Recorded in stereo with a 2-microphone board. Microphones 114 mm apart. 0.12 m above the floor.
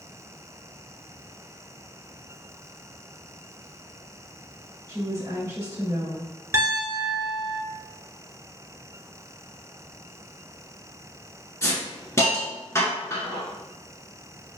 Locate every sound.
4.9 s a woman speaking: 30° right (ahead or behind), 1.5 m
6.5 s a piano: 25° right (ahead or behind), 1.0 m
11.6 s a hiss: 25° left (ahead or behind), 0.9 m